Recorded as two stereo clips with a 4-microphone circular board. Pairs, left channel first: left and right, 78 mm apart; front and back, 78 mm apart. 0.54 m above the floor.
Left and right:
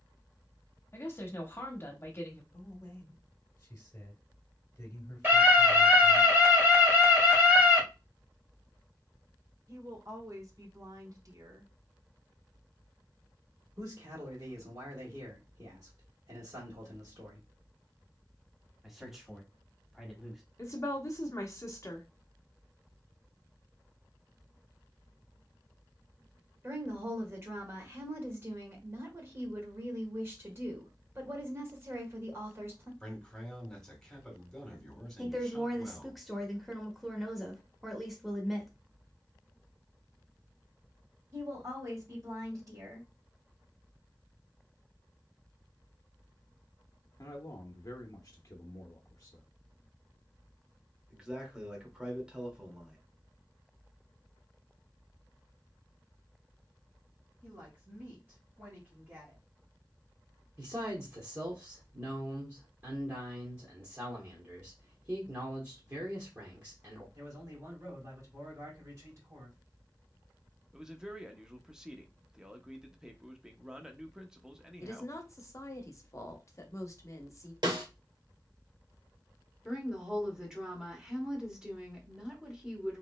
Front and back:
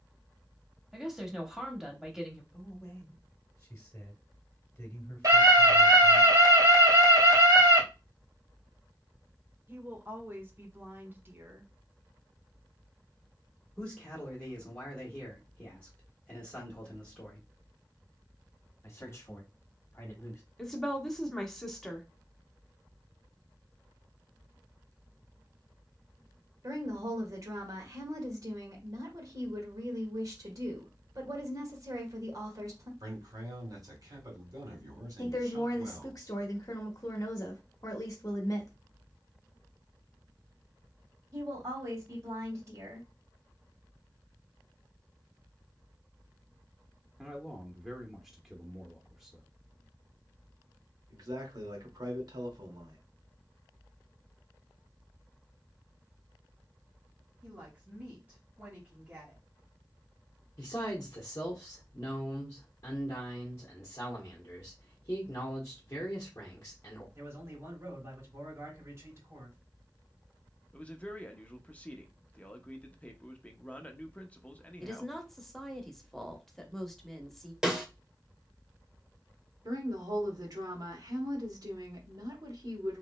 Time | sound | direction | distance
0.9 | a woman speaking | 100° left | 1.2 m
2.5 | a man speaking | 45° left | 1.1 m
5.2 | a scream | 150° right | 2 m
9.7 | a woman speaking | 125° right | 1.2 m
13.8 | a man speaking | 70° right | 1.5 m
18.8 | a man speaking | 5° right | 1.3 m
20.6 | a woman speaking | 80° left | 1.2 m
26.6 | a woman speaking | 145° right | 1.5 m
33.0 | a man speaking | 170° left | 1.9 m
35.2 | a woman speaking | 5° right | 0.9 m
41.3 | a woman speaking | 130° right | 2.0 m
47.2 | a man speaking | 90° left | 0.7 m
51.1 | a man speaking | 165° right | 1.3 m
57.4 | a woman speaking | 130° right | 1.4 m
60.6 | a man speaking | 40° right | 1.0 m
67.2 | a man speaking | 135° right | 2.5 m
70.7 | a man speaking | 25° right | 0.6 m
74.8 | a woman speaking | 85° left | 0.9 m
77.6 | a snare drum | 100° right | 1.2 m
79.7 | a woman speaking | 170° right | 1.4 m